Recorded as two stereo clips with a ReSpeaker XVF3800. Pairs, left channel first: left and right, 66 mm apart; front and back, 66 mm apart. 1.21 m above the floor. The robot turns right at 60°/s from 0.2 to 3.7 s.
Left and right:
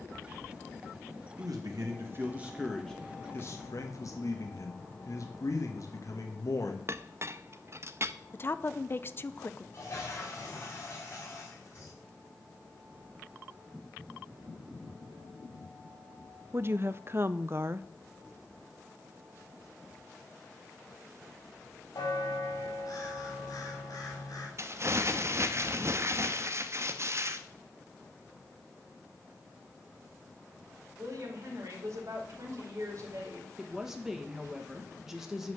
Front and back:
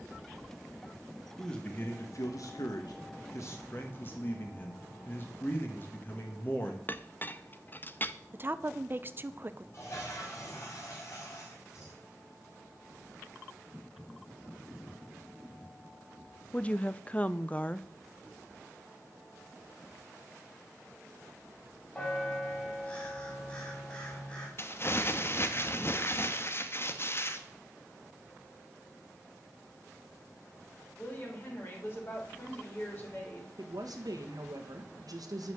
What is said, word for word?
He was beginning to feel discouraged. His strength was leaving him, and his breathing was becoming more. The top oven bakes too quickly. Would you have come, Garth? William Henry was about twenty years of age. It was made, however, just as if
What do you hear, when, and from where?
1.4 s a man speaking: 85° right, 1.6 m; by 6.8 s 55° left, 1.6 m
6.9 s a clink: 55° right, 0.6 m
8.3 s a woman speaking: 135° left, 0.6 m
9.7 s a toilet flushing: 45° left, 4 m
16.5 s a woman speaking: 60° right, 0.5 m
21.9 s a bell: 70° left, 4.5 m
24.6 s crumpling: 50° right, 0.9 m
31.0 s a woman speaking: 55° right, 3.5 m
33.6 s a woman speaking: 175° right, 1.5 m